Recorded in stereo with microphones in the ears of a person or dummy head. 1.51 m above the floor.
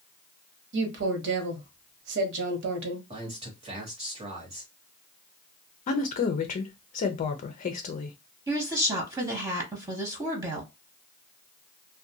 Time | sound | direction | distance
0.7 | a woman speaking | 65° right (ahead or behind) | 1.0 m
3.1 | a man speaking | 30° right (ahead or behind) | 1.1 m
5.9 | a woman speaking | 40° left (ahead or behind) | 0.5 m
8.5 | a woman speaking | 20° right (ahead or behind) | 0.7 m